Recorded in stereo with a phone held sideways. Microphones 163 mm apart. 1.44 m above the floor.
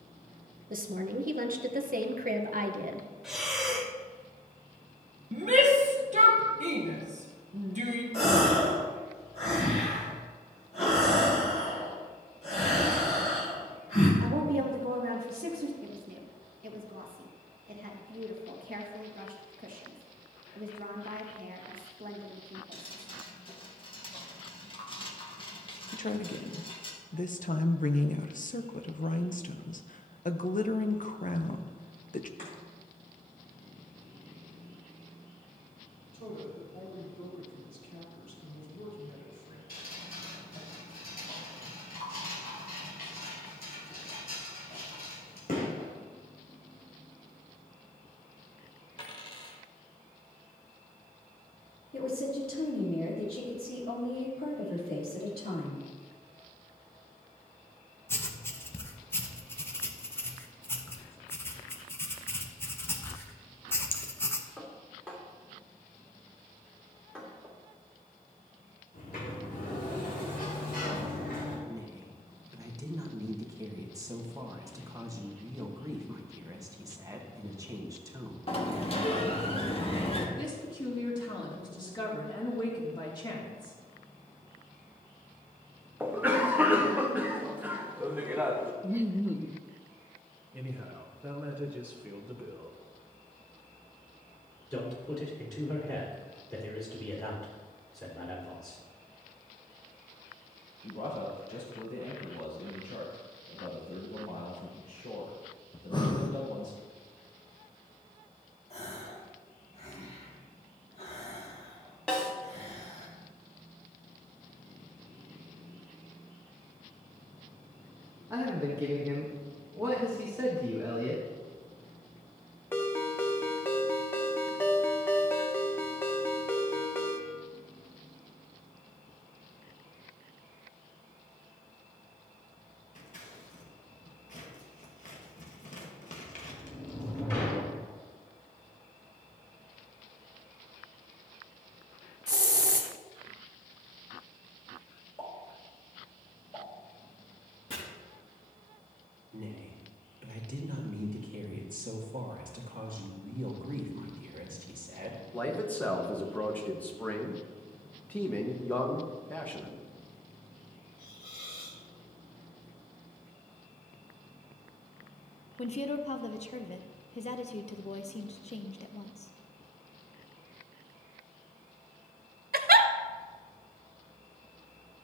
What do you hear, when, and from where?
0.7 s a woman speaking: 65° right (ahead or behind), 1.0 m
3.2 s breathing: centre (ahead or behind), 1.4 m
5.3 s a shout: 50° right (ahead or behind), 1.0 m
8.1 s a gasp: 45° left (ahead or behind), 4 m
14.2 s a woman speaking: 75° right (ahead or behind), 1.0 m
15.8 s a woman speaking: 65° right (ahead or behind), 1.5 m
22.7 s dripping: 35° left (ahead or behind), 1.2 m
25.9 s a woman speaking: 60° left (ahead or behind), 0.7 m
32.4 s chopping: 55° left (ahead or behind), 3 m
36.1 s a woman speaking: 65° left (ahead or behind), 3.5 m
39.7 s dripping: 75° left (ahead or behind), 3 m
45.5 s a gunshot: 70° left (ahead or behind), 3 m
49.0 s a dropped coin: 35° left (ahead or behind), 1.3 m
51.9 s a woman speaking: 70° left (ahead or behind), 3 m
58.1 s writing: 15° left (ahead or behind), 0.8 m
64.6 s dishes clattering: 5° left (ahead or behind), 2.5 m
68.9 s a sliding door: 65° left (ahead or behind), 2.5 m
71.7 s a woman speaking: 20° right (ahead or behind), 1.2 m
78.5 s a sliding door: 40° left (ahead or behind), 1.1 m
80.4 s a woman speaking: 30° left (ahead or behind), 2.5 m
86.0 s a cough: 10° right (ahead or behind), 1.1 m
88.8 s laughter: 15° right (ahead or behind), 0.6 m
90.5 s a man speaking: 10° right (ahead or behind), 0.9 m
94.7 s a man speaking: 25° left (ahead or behind), 3.5 m
100.8 s a man speaking: 70° left (ahead or behind), 4 m
105.7 s breathing: 30° left (ahead or behind), 0.9 m
108.7 s a gasp: 40° left (ahead or behind), 1.8 m
112.1 s a snare drum: 5° left (ahead or behind), 2 m
118.3 s a man speaking: 15° right (ahead or behind), 1.7 m
122.7 s a ringtone: 15° left (ahead or behind), 0.8 m
132.9 s scissors: 55° left (ahead or behind), 1.5 m
136.2 s a sliding door: 20° left (ahead or behind), 3.5 m
142.3 s a hiss: 25° right (ahead or behind), 1.2 m
145.2 s a pop: 20° left (ahead or behind), 3.5 m
147.7 s chopping: 35° left (ahead or behind), 3.5 m
149.3 s a woman speaking: 65° right (ahead or behind), 1.7 m
155.3 s a man speaking: 10° left (ahead or behind), 1.3 m
161.0 s a hiss: 70° left (ahead or behind), 2.5 m
165.6 s a woman speaking: 45° left (ahead or behind), 0.6 m
172.5 s a giggle: 75° right (ahead or behind), 0.5 m